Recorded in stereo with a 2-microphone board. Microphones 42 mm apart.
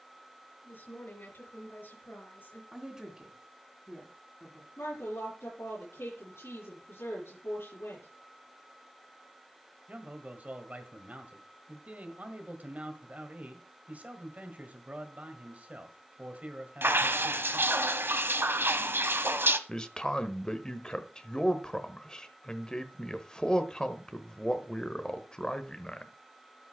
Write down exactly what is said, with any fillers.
This morning I took them by surprise. Are they drinking? Yeah. Okay. Martha locked up all the cake and cheese and preserves before she went. Jumbo goes all rightfully mounted, but being unable to mount without aid, he seldom ventures abroad by himself, for fear of having... It is time that you kept your promise and gave me a full account of what we are all driving at.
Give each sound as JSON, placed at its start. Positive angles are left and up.
{"t": 0.6, "sound": "a woman speaking", "side_deg": 50, "distance_m": 5.0}
{"t": 2.7, "sound": "a woman speaking", "side_deg": -10, "distance_m": 2.0}
{"t": 4.8, "sound": "a woman speaking", "side_deg": 75, "distance_m": 7.5}
{"t": 9.9, "sound": "a man speaking", "side_deg": -40, "distance_m": 1.7}
{"t": 16.8, "sound": "dripping", "side_deg": -65, "distance_m": 0.8}
{"t": 19.7, "sound": "a man speaking", "side_deg": 20, "distance_m": 0.9}